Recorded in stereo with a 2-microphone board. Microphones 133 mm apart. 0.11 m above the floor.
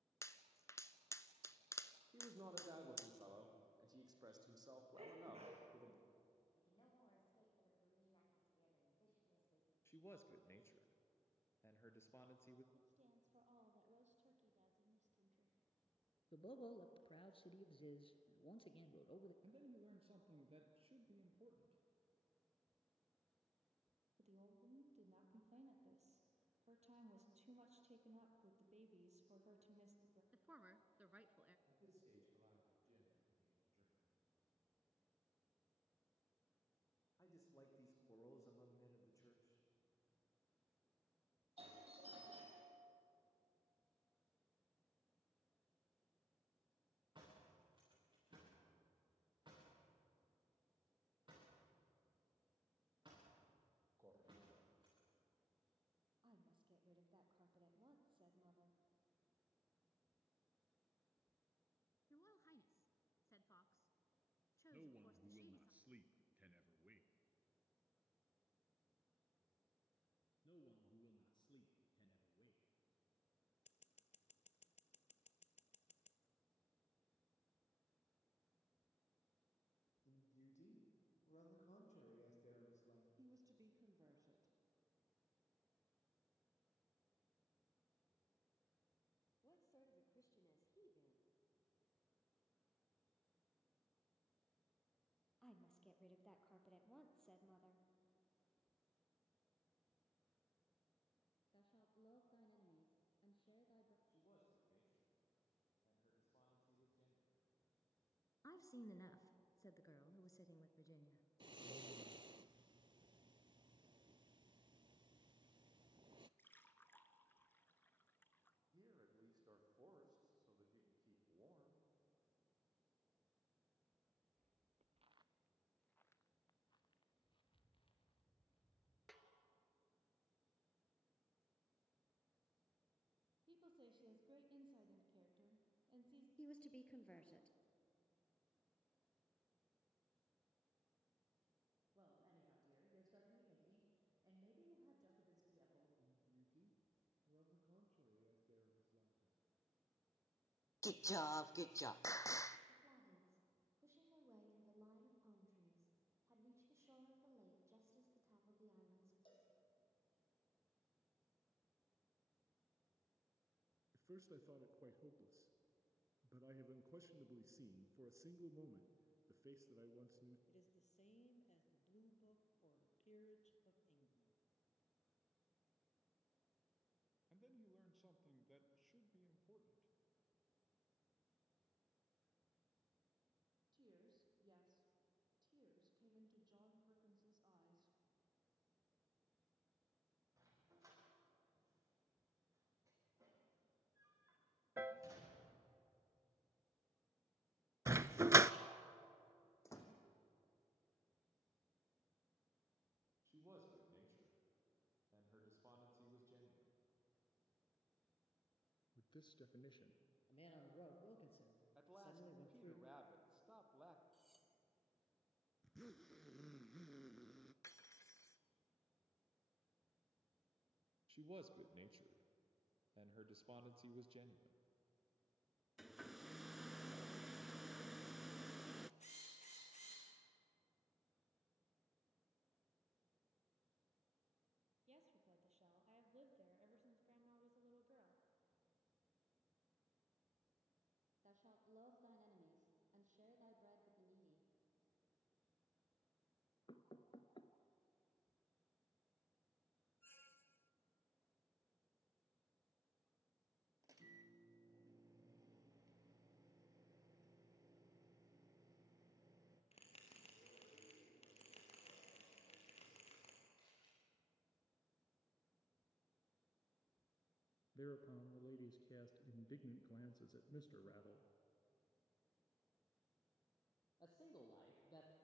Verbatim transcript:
He was not a bad-looking fellow, and he expressed himself well enough for the No more escape for the three. I can see it ridiculously. She was good-natured, and her despondency was It stands for all that roast turkey does in this country. So Bobo left the proud city of Ziz and once again rode over the... And then he learned something that should be important. But the old woman did not complain at this. Her time was too much taken up with the babies for her to miss the... The former, the rightful heir. At this stage, Goliath Jim became a jerk. I dislike these quarrels among men of the church. I must get rid of that carpet at once, said Mother. Your Royal Highness, said Fox. Chose, no one who will not sleep can ever wake. No one who will not sleep can ever wake. In beauty, or on the contrary, as there was like. He was to be converted. What sort of a Christian has he been? I must get rid of that carpet at once, said Mother. Thou shalt love thine enemies, and share thy bread. She was good-natured, and her despondency was genuine. I've seen enough, said the girl who was sitting with Virginia. Here at least are forests so that you can keep warm. People say she has great insight into character and sees he was to be converted. Well, anyhow, dear, you're starting to eighty, and maybe you have Jacobin's to apple in beauty. Or on the contrary, as there was like. Good job, good job. The flatheads, pushing their way in the line of palm trees, had reached the shore of the lake just as the top of the islands. At first I thought it quite hopeless, but I have unquestionably seen, for a single moment, the face that I once knew. It is the same as the Blue Book or the Peerage of England. And then he learned something that should be important. Tears, yes, tears came into John Perkins's eyes. She was good-natured, and her despondency was genuine. With this definition, a man on the road, Wilkinson, at last Peter Rabbit stopped laughing. She was good-natured, and her despondency was genuine. Yes, replied the shell. I have lived there ever since Grandma was a little girl. Thou shalt love thine enemies, and share thy bread with the needy. Thereupon the ladies cast indignant glances at Mister Rattle. A single life that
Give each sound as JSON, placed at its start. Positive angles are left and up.
{"t": 0.2, "sound": "a pop", "side_deg": 20, "distance_m": 1.0}
{"t": 2.1, "sound": "a man speaking", "side_deg": -30, "distance_m": 5.0}
{"t": 5.0, "sound": "a sneeze", "side_deg": -50, "distance_m": 6.5}
{"t": 6.5, "sound": "a woman speaking", "side_deg": 40, "distance_m": 8.5}
{"t": 9.8, "sound": "a man speaking", "side_deg": 20, "distance_m": 2.5}
{"t": 12.7, "sound": "a woman speaking", "side_deg": -60, "distance_m": 4.0}
{"t": 16.3, "sound": "a man speaking", "side_deg": 45, "distance_m": 1.6}
{"t": 19.4, "sound": "a man speaking", "side_deg": -45, "distance_m": 2.5}
{"t": 24.2, "sound": "a woman speaking", "side_deg": -60, "distance_m": 4.0}
{"t": 30.3, "sound": "a woman speaking", "side_deg": -10, "distance_m": 1.2}
{"t": 31.7, "sound": "a man speaking", "side_deg": -55, "distance_m": 8.5}
{"t": 37.2, "sound": "a man speaking", "side_deg": 25, "distance_m": 6.0}
{"t": 41.6, "sound": "a doorbell", "side_deg": -50, "distance_m": 6.5}
{"t": 47.1, "sound": "a door slam", "side_deg": -40, "distance_m": 9.0}
{"t": 54.0, "sound": "a man speaking", "side_deg": -20, "distance_m": 4.5}
{"t": 56.2, "sound": "a woman speaking", "side_deg": -40, "distance_m": 4.0}
{"t": 62.1, "sound": "a woman speaking", "side_deg": 25, "distance_m": 1.1}
{"t": 64.7, "sound": "a man speaking", "side_deg": -10, "distance_m": 1.7}
{"t": 70.4, "sound": "a man speaking", "side_deg": 35, "distance_m": 1.8}
{"t": 73.7, "sound": "scissors", "side_deg": 60, "distance_m": 0.6}
{"t": 80.0, "sound": "a man speaking", "side_deg": 65, "distance_m": 6.5}
{"t": 83.2, "sound": "a woman speaking", "side_deg": -25, "distance_m": 3.0}
{"t": 89.4, "sound": "a woman speaking", "side_deg": 25, "distance_m": 3.5}
{"t": 95.4, "sound": "a woman speaking", "side_deg": 5, "distance_m": 3.5}
{"t": 101.5, "sound": "a woman speaking", "side_deg": 40, "distance_m": 2.0}
{"t": 104.1, "sound": "a man speaking", "side_deg": 55, "distance_m": 5.5}
{"t": 108.4, "sound": "a woman speaking", "side_deg": 25, "distance_m": 1.5}
{"t": 111.4, "sound": "snoring", "side_deg": -40, "distance_m": 0.5}
{"t": 116.4, "sound": "a splash", "side_deg": 15, "distance_m": 1.0}
{"t": 118.7, "sound": "a man speaking", "side_deg": -30, "distance_m": 5.0}
{"t": 123.9, "sound": "footsteps", "side_deg": -85, "distance_m": 1.6}
{"t": 129.1, "sound": "a snare drum", "side_deg": 0, "distance_m": 2.0}
{"t": 133.5, "sound": "a woman speaking", "side_deg": -40, "distance_m": 4.0}
{"t": 136.4, "sound": "a woman speaking", "side_deg": 10, "distance_m": 2.0}
{"t": 141.9, "sound": "a woman speaking", "side_deg": -30, "distance_m": 6.0}
{"t": 146.0, "sound": "a man speaking", "side_deg": -55, "distance_m": 3.0}
{"t": 150.8, "sound": "singing", "side_deg": 25, "distance_m": 0.8}
{"t": 152.7, "sound": "a woman speaking", "side_deg": -20, "distance_m": 6.0}
{"t": 159.2, "sound": "a cowbell", "side_deg": 40, "distance_m": 5.5}
{"t": 163.9, "sound": "a man speaking", "side_deg": -25, "distance_m": 1.8}
{"t": 170.5, "sound": "a woman speaking", "side_deg": 60, "distance_m": 3.0}
{"t": 177.3, "sound": "a man speaking", "side_deg": 0, "distance_m": 2.5}
{"t": 183.7, "sound": "a woman speaking", "side_deg": -35, "distance_m": 5.0}
{"t": 190.4, "sound": "a dog barking", "side_deg": -25, "distance_m": 8.5}
{"t": 194.8, "sound": "a piano", "side_deg": -20, "distance_m": 0.8}
{"t": 197.9, "sound": "a dog barking", "side_deg": -20, "distance_m": 0.5}
{"t": 199.7, "sound": "a door slam", "side_deg": 20, "distance_m": 3.0}
{"t": 203.2, "sound": "a man speaking", "side_deg": -20, "distance_m": 4.5}
{"t": 208.9, "sound": "a man speaking", "side_deg": 40, "distance_m": 1.4}
{"t": 210.3, "sound": "a man speaking", "side_deg": 50, "distance_m": 3.0}
{"t": 211.8, "sound": "a man speaking", "side_deg": -5, "distance_m": 3.0}
{"t": 214.1, "sound": "cutlery clinking", "side_deg": 0, "distance_m": 2.0}
{"t": 215.6, "sound": "a zipper", "side_deg": 0, "distance_m": 0.6}
{"t": 217.6, "sound": "cutlery clinking", "side_deg": 25, "distance_m": 0.8}
{"t": 221.1, "sound": "a man speaking", "side_deg": -45, "distance_m": 1.6}
{"t": 225.8, "sound": "a hair dryer", "side_deg": 0, "distance_m": 0.5}
{"t": 229.0, "sound": "a drill", "side_deg": 65, "distance_m": 5.0}
{"t": 234.9, "sound": "a woman speaking", "side_deg": -60, "distance_m": 3.5}
{"t": 241.2, "sound": "a woman speaking", "side_deg": -75, "distance_m": 4.5}
{"t": 246.7, "sound": "knocking", "side_deg": 40, "distance_m": 1.0}
{"t": 250.0, "sound": "a squeak", "side_deg": 15, "distance_m": 0.5}
{"t": 253.8, "sound": "a microwave", "side_deg": -25, "distance_m": 2.0}
{"t": 259.7, "sound": "a bell", "side_deg": 55, "distance_m": 4.5}
{"t": 263.6, "sound": "a camera shutter", "side_deg": 35, "distance_m": 9.5}
{"t": 267.8, "sound": "a man speaking", "side_deg": 35, "distance_m": 1.3}
{"t": 274.0, "sound": "a man speaking", "side_deg": 30, "distance_m": 3.5}